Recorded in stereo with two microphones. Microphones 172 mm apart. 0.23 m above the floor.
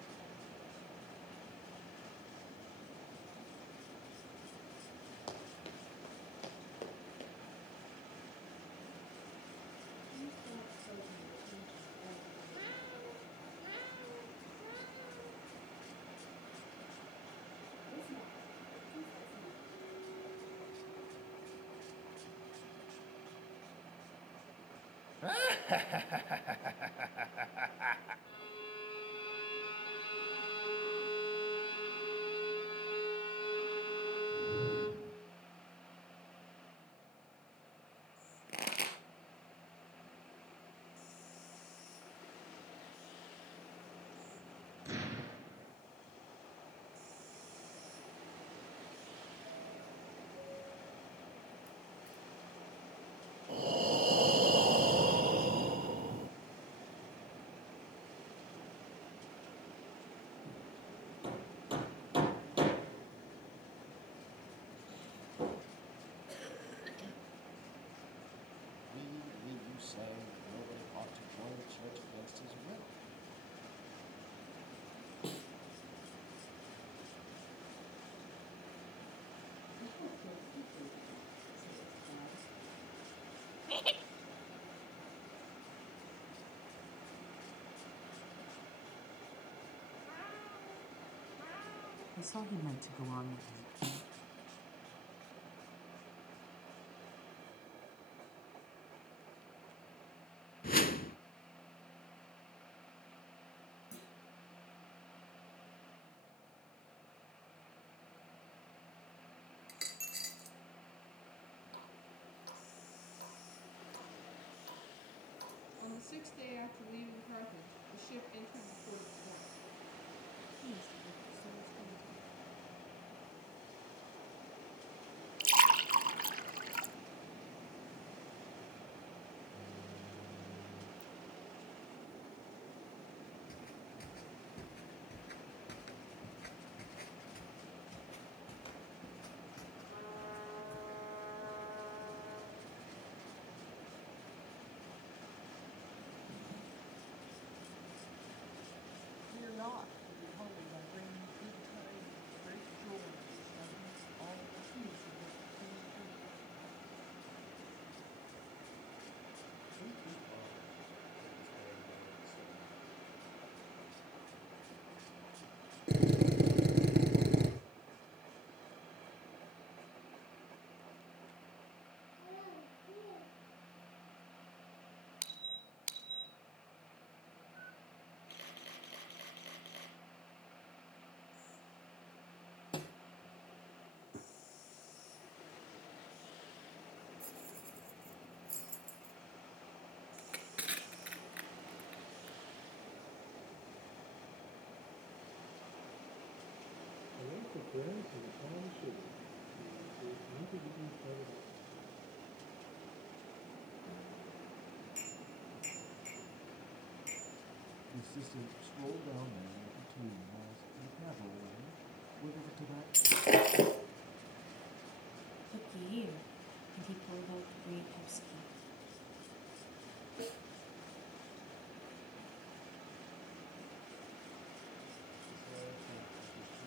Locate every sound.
5.3 s running footsteps: 30° left (ahead or behind), 5 m; by 7.3 s 45° left (ahead or behind), 5 m
10.1 s a woman speaking: 35° left (ahead or behind), 5 m
12.5 s a cat meowing: 30° right (ahead or behind), 1.7 m
17.9 s a woman speaking: 20° left (ahead or behind), 9.5 m
19.6 s a violin: 80° left, 7.5 m
25.2 s laughter: 10° right (ahead or behind), 0.9 m
28.2 s a violin: 30° left (ahead or behind), 1.5 m
34.3 s a whoosh: 20° right (ahead or behind), 1.9 m
38.5 s a pop: 65° left (ahead or behind), 2.5 m
44.9 s an explosion: 15° right (ahead or behind), 2.5 m
49.4 s a chime: 50° right (ahead or behind), 2.5 m
53.5 s breathing: 55° right (ahead or behind), 0.8 m
60.5 s hammering: 30° right (ahead or behind), 5 m
66.3 s a cough: centre (ahead or behind), 2.5 m
68.9 s a man speaking: 30° right (ahead or behind), 1.8 m
75.2 s a snare drum: 35° left (ahead or behind), 3 m
79.8 s a woman speaking: 70° left (ahead or behind), 6.5 m
83.7 s laughter: 5° left (ahead or behind), 1.0 m
90.0 s a cat meowing: 20° left (ahead or behind), 6 m
92.2 s a woman speaking: 15° left (ahead or behind), 1.7 m
93.8 s a snare drum: 35° right (ahead or behind), 0.5 m
100.6 s a whoosh: 60° left (ahead or behind), 0.6 m
103.9 s a clunk: 45° left (ahead or behind), 8 m
109.7 s a dropped coin: 75° right (ahead or behind), 1.8 m
111.7 s a running tap: 70° right (ahead or behind), 5.5 m
115.8 s a woman speaking: 60° left (ahead or behind), 2.5 m
120.6 s a woman speaking: 15° left (ahead or behind), 2.5 m
125.4 s a splash: 55° right (ahead or behind), 0.6 m
129.5 s a microwave: centre (ahead or behind), 3.5 m
131.0 s a ringtone: 80° right, 2 m
133.5 s footsteps: 55° left (ahead or behind), 4 m; by 140.9 s 10° left (ahead or behind), 5 m
139.9 s a trumpet: 80° left, 9 m
146.0 s a drawer: 60° right (ahead or behind), 3 m
149.3 s a woman speaking: 20° right (ahead or behind), 1.6 m
154.7 s a woman speaking: 5° left (ahead or behind), 4 m
159.8 s a man speaking: 55° left (ahead or behind), 4 m
165.9 s a drill: 75° right (ahead or behind), 3 m
172.2 s a child speaking: 50° left (ahead or behind), 1.6 m
175.2 s a squeak: 55° right (ahead or behind), 1.3 m
177.6 s a camera shutter: 70° left (ahead or behind), 6 m
182.7 s a thud: 30° left (ahead or behind), 2.5 m
184.1 s a gunshot: 60° right (ahead or behind), 1.1 m
187.2 s keys jangling: 60° right (ahead or behind), 1.9 m
190.2 s crushing: 10° right (ahead or behind), 2.5 m
197.2 s a man speaking: 45° right (ahead or behind), 3 m
203.9 s a bicycle bell: 45° left (ahead or behind), 6 m
207.9 s a man speaking: 30° right (ahead or behind), 1.5 m
212.9 s breaking glass: 50° left (ahead or behind), 3 m
215.5 s a woman speaking: 45° left (ahead or behind), 2.0 m
220.2 s a snare drum: 65° right (ahead or behind), 3 m
225.3 s a man speaking: 50° right (ahead or behind), 2.5 m